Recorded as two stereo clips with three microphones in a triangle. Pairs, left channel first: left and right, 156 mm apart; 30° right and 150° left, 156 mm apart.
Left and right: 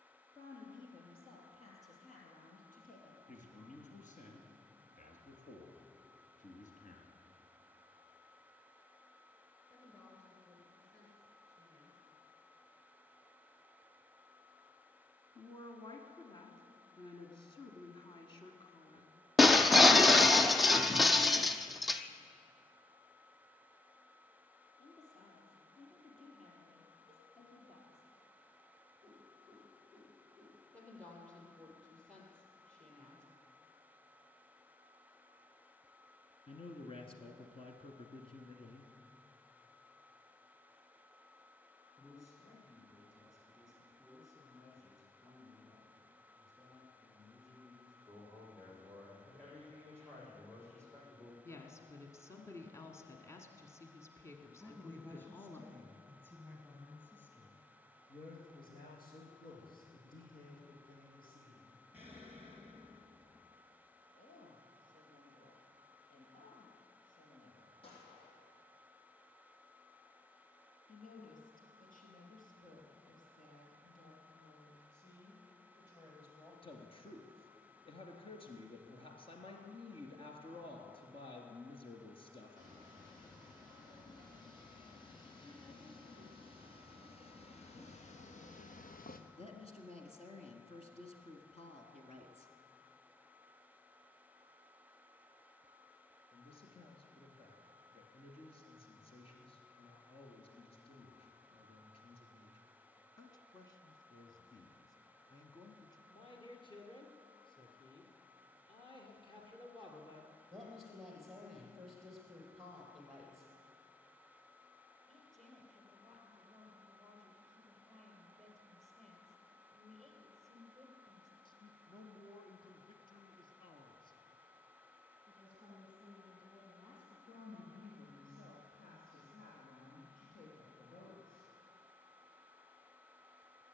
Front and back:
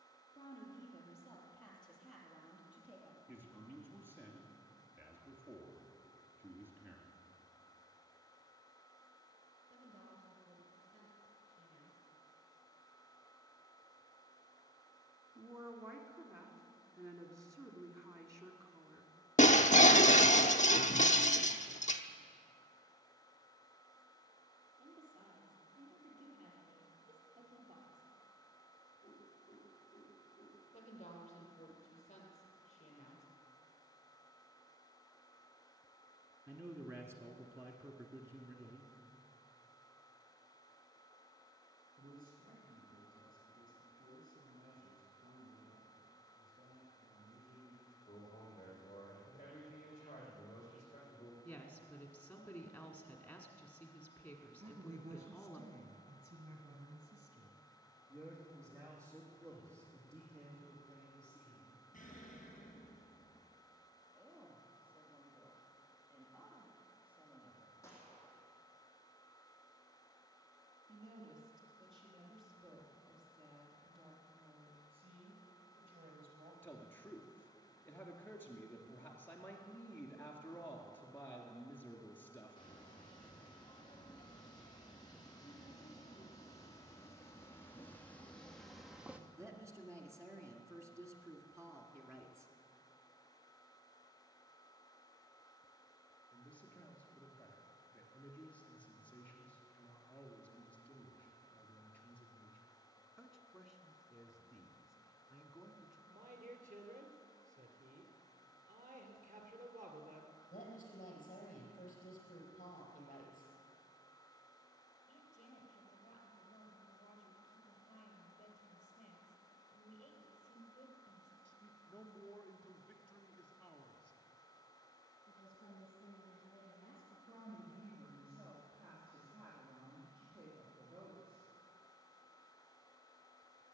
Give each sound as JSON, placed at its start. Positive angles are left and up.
{"t": 0.3, "sound": "a woman speaking", "azimuth_deg": 25, "distance_m": 3.5}
{"t": 3.3, "sound": "a man speaking", "azimuth_deg": 75, "distance_m": 2.5}
{"t": 9.7, "sound": "a woman speaking", "azimuth_deg": 155, "distance_m": 2.0}
{"t": 15.3, "sound": "a woman speaking", "azimuth_deg": 100, "distance_m": 1.8}
{"t": 19.4, "sound": "breaking glass", "azimuth_deg": 0, "distance_m": 0.7}
{"t": 24.8, "sound": "a woman speaking", "azimuth_deg": 125, "distance_m": 4.0}
{"t": 29.0, "sound": "a whoosh", "azimuth_deg": 5, "distance_m": 6.0}
{"t": 30.7, "sound": "a woman speaking", "azimuth_deg": 5, "distance_m": 3.5}
{"t": 36.5, "sound": "a man speaking", "azimuth_deg": 85, "distance_m": 1.4}
{"t": 42.0, "sound": "a man speaking", "azimuth_deg": 160, "distance_m": 7.5}
{"t": 48.0, "sound": "a man speaking", "azimuth_deg": 10, "distance_m": 7.0}
{"t": 51.5, "sound": "a woman speaking", "azimuth_deg": 40, "distance_m": 1.5}
{"t": 54.6, "sound": "a woman speaking", "azimuth_deg": 165, "distance_m": 3.0}
{"t": 58.1, "sound": "a man speaking", "azimuth_deg": 80, "distance_m": 6.5}
{"t": 61.9, "sound": "an explosion", "azimuth_deg": -15, "distance_m": 3.0}
{"t": 64.2, "sound": "a woman speaking", "azimuth_deg": 75, "distance_m": 3.5}
{"t": 67.8, "sound": "a gunshot", "azimuth_deg": 40, "distance_m": 4.0}
{"t": 70.9, "sound": "a woman speaking", "azimuth_deg": 95, "distance_m": 3.5}
{"t": 74.9, "sound": "a woman speaking", "azimuth_deg": 150, "distance_m": 4.5}
{"t": 76.6, "sound": "a man speaking", "azimuth_deg": 45, "distance_m": 2.0}
{"t": 82.6, "sound": "footsteps", "azimuth_deg": 25, "distance_m": 6.5}
{"t": 89.4, "sound": "a woman speaking", "azimuth_deg": 90, "distance_m": 1.7}
{"t": 96.3, "sound": "a man speaking", "azimuth_deg": 45, "distance_m": 3.0}
{"t": 103.2, "sound": "a man speaking", "azimuth_deg": 65, "distance_m": 1.2}
{"t": 106.1, "sound": "a man speaking", "azimuth_deg": 140, "distance_m": 2.0}
{"t": 110.5, "sound": "a woman speaking", "azimuth_deg": 0, "distance_m": 4.5}
{"t": 115.1, "sound": "a woman speaking", "azimuth_deg": 5, "distance_m": 3.5}
{"t": 121.5, "sound": "a man speaking", "azimuth_deg": 50, "distance_m": 1.5}
{"t": 125.3, "sound": "a woman speaking", "azimuth_deg": -10, "distance_m": 6.5}
{"t": 127.3, "sound": "a woman speaking", "azimuth_deg": 95, "distance_m": 3.5}